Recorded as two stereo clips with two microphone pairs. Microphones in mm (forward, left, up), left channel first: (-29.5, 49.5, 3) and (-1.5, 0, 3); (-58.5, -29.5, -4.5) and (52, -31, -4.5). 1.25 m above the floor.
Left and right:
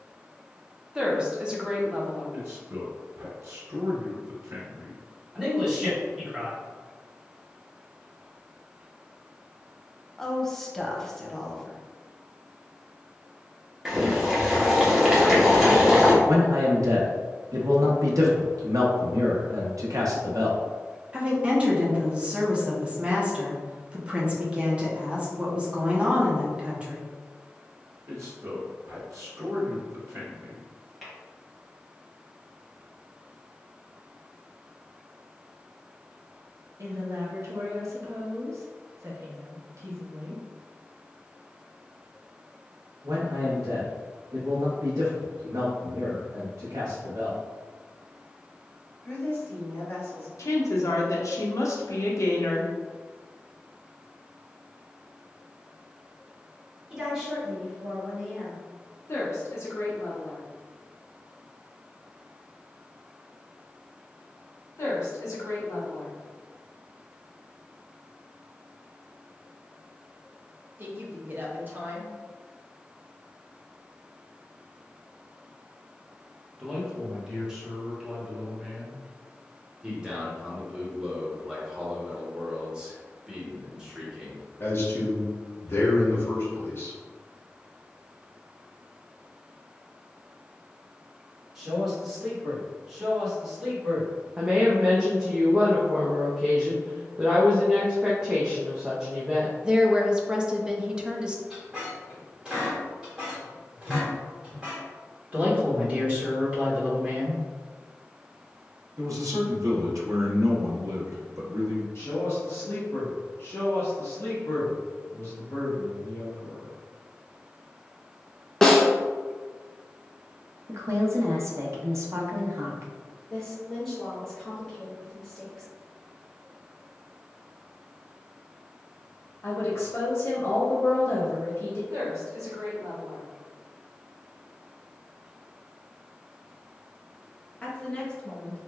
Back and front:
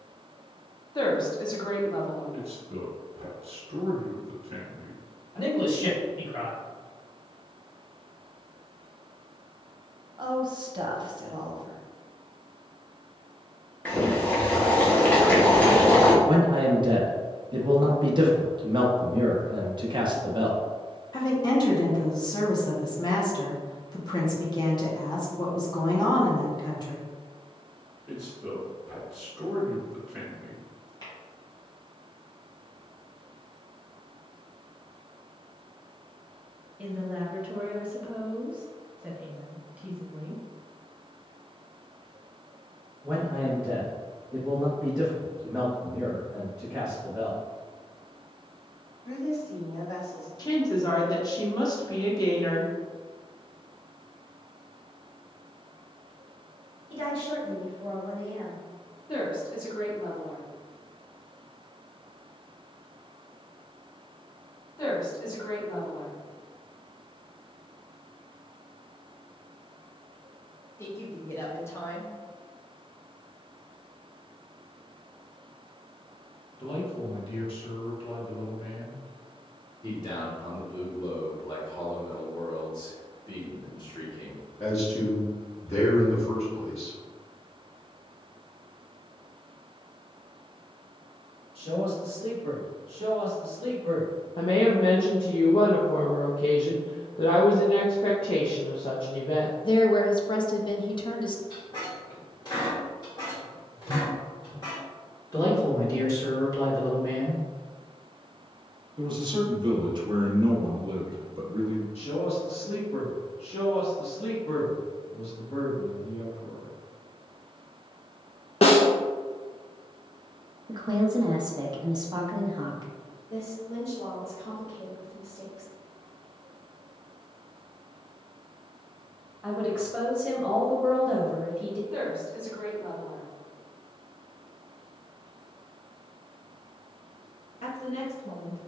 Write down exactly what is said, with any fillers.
Thirst is a great leveler. It's the pet story of the family. An English ship, he cried. Oh, stuff, said Oliver. When I am dead, it will not be difficult to melt the mirror and to cast the bell. Having entered into the service of his master, the prince began to ask what was going on in that country. It's the pet story of the family. In the laboratory, I suppose, said Anne, teasingly. When I am dead, it will not be difficult to melt the mirror and to cast the bell. Through the steaming of vessels, chances are that she must be a gator. He died shortly before one a m Thirst is a great leveler. Thirst is a great leveler. Think you can get up in time? Delightful, my dear sir, replied the little man. Deep down upon the blue globe were like hollow metal worlds, beaten and shrieking. As to there in the first place. Show us the Sleeper! Show us the Sleeper! I may have mentioned to you on a former occasion that I was in expectation of such an event. There where his breast had been, he turned his... Delightful, my dear sir, replied the little man. There was a certain village wherein no one lived, but really... Show us the Sleeper! Show us the Sleeper! Was the burden of the uproar. The quails and aspic and the sparkling hawk. This lynch law was complicated with mistakes. I would expose him all the world over if he did. Thirst is a great leveler. At the next moment,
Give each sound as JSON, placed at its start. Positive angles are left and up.
{"t": 0.9, "sound": "a woman speaking", "azimuth_deg": -135, "distance_m": 0.8}
{"t": 2.3, "sound": "a man speaking", "azimuth_deg": -30, "distance_m": 1.1}
{"t": 5.3, "sound": "a man speaking", "azimuth_deg": -140, "distance_m": 1.4}
{"t": 10.2, "sound": "a woman speaking", "azimuth_deg": 40, "distance_m": 0.7}
{"t": 13.8, "sound": "boiling", "azimuth_deg": -125, "distance_m": 0.8}
{"t": 16.2, "sound": "a man speaking", "azimuth_deg": -50, "distance_m": 0.8}
{"t": 21.1, "sound": "a woman speaking", "azimuth_deg": -130, "distance_m": 0.8}
{"t": 28.1, "sound": "a man speaking", "azimuth_deg": -85, "distance_m": 1.2}
{"t": 31.0, "sound": "tapping", "azimuth_deg": -150, "distance_m": 1.4}
{"t": 36.8, "sound": "a woman speaking", "azimuth_deg": -80, "distance_m": 0.8}
{"t": 43.0, "sound": "a man speaking", "azimuth_deg": -80, "distance_m": 0.8}
{"t": 49.0, "sound": "a woman speaking", "azimuth_deg": 170, "distance_m": 1.8}
{"t": 50.4, "sound": "a woman speaking", "azimuth_deg": 130, "distance_m": 0.8}
{"t": 56.9, "sound": "a woman speaking", "azimuth_deg": -145, "distance_m": 1.6}
{"t": 59.1, "sound": "a woman speaking", "azimuth_deg": 140, "distance_m": 0.8}
{"t": 64.8, "sound": "a woman speaking", "azimuth_deg": 125, "distance_m": 1.5}
{"t": 70.8, "sound": "a woman speaking", "azimuth_deg": -115, "distance_m": 0.9}
{"t": 76.6, "sound": "a man speaking", "azimuth_deg": -145, "distance_m": 1.2}
{"t": 79.8, "sound": "a man speaking", "azimuth_deg": -140, "distance_m": 1.3}
{"t": 84.6, "sound": "a man speaking", "azimuth_deg": 160, "distance_m": 1.5}
{"t": 91.5, "sound": "a man speaking", "azimuth_deg": -145, "distance_m": 1.5}
{"t": 94.4, "sound": "a woman speaking", "azimuth_deg": -140, "distance_m": 0.6}
{"t": 99.6, "sound": "a woman speaking", "azimuth_deg": -140, "distance_m": 0.5}
{"t": 101.5, "sound": "a squeak", "azimuth_deg": -135, "distance_m": 1.9}
{"t": 105.3, "sound": "a man speaking", "azimuth_deg": -125, "distance_m": 1.5}
{"t": 109.0, "sound": "a man speaking", "azimuth_deg": -50, "distance_m": 0.8}
{"t": 112.0, "sound": "a man speaking", "azimuth_deg": 160, "distance_m": 0.9}
{"t": 118.6, "sound": "a snare drum", "azimuth_deg": -160, "distance_m": 0.7}
{"t": 120.7, "sound": "a woman speaking", "azimuth_deg": -45, "distance_m": 0.6}
{"t": 123.3, "sound": "a woman speaking", "azimuth_deg": -160, "distance_m": 1.8}
{"t": 129.4, "sound": "a woman speaking", "azimuth_deg": 95, "distance_m": 0.8}
{"t": 131.9, "sound": "a woman speaking", "azimuth_deg": -75, "distance_m": 1.2}
{"t": 137.6, "sound": "a woman speaking", "azimuth_deg": -175, "distance_m": 0.9}